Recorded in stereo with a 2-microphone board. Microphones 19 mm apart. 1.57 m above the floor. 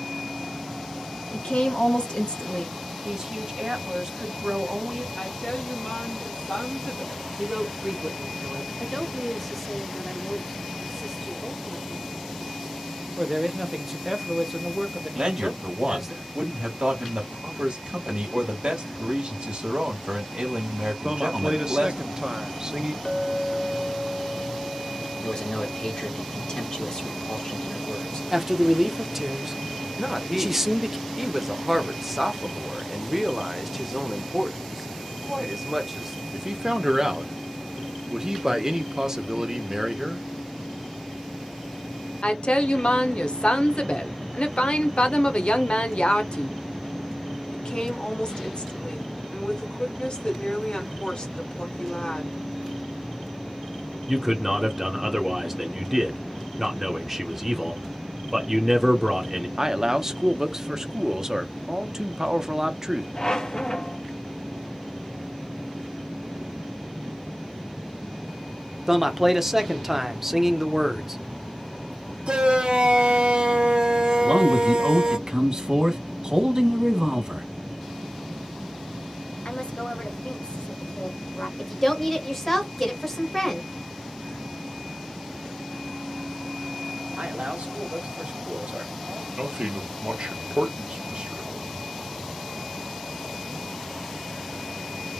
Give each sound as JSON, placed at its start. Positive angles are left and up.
{"t": 1.3, "sound": "a woman speaking", "side_deg": 60, "distance_m": 0.9}
{"t": 3.0, "sound": "a woman speaking", "side_deg": -30, "distance_m": 0.9}
{"t": 5.2, "sound": "a woman speaking", "side_deg": 55, "distance_m": 1.2}
{"t": 7.4, "sound": "a woman speaking", "side_deg": -30, "distance_m": 1.2}
{"t": 8.8, "sound": "a woman speaking", "side_deg": 5, "distance_m": 0.6}
{"t": 13.2, "sound": "a man speaking", "side_deg": -15, "distance_m": 0.7}
{"t": 15.1, "sound": "a man speaking", "side_deg": -65, "distance_m": 1.0}
{"t": 21.0, "sound": "a man speaking", "side_deg": -35, "distance_m": 0.5}
{"t": 23.1, "sound": "a clink", "side_deg": 30, "distance_m": 1.0}
{"t": 25.2, "sound": "a man speaking", "side_deg": 50, "distance_m": 1.2}
{"t": 28.3, "sound": "a man speaking", "side_deg": -10, "distance_m": 0.6}
{"t": 30.0, "sound": "a woman speaking", "side_deg": -5, "distance_m": 0.7}
{"t": 36.3, "sound": "a man speaking", "side_deg": -30, "distance_m": 0.8}
{"t": 42.2, "sound": "a woman speaking", "side_deg": 65, "distance_m": 0.8}
{"t": 47.5, "sound": "a woman speaking", "side_deg": 55, "distance_m": 1.4}
{"t": 54.1, "sound": "a man speaking", "side_deg": -5, "distance_m": 0.6}
{"t": 59.6, "sound": "a man speaking", "side_deg": -25, "distance_m": 0.6}
{"t": 63.1, "sound": "a squeak", "side_deg": 35, "distance_m": 0.5}
{"t": 68.9, "sound": "a man speaking", "side_deg": -15, "distance_m": 0.6}
{"t": 72.3, "sound": "a shout", "side_deg": -50, "distance_m": 1.0}
{"t": 74.2, "sound": "a man speaking", "side_deg": -35, "distance_m": 1.4}
{"t": 79.5, "sound": "a woman speaking", "side_deg": 65, "distance_m": 0.9}
{"t": 81.6, "sound": "a woman speaking", "side_deg": 10, "distance_m": 0.9}
{"t": 87.2, "sound": "a man speaking", "side_deg": -85, "distance_m": 1.1}
{"t": 89.3, "sound": "a man speaking", "side_deg": -55, "distance_m": 1.0}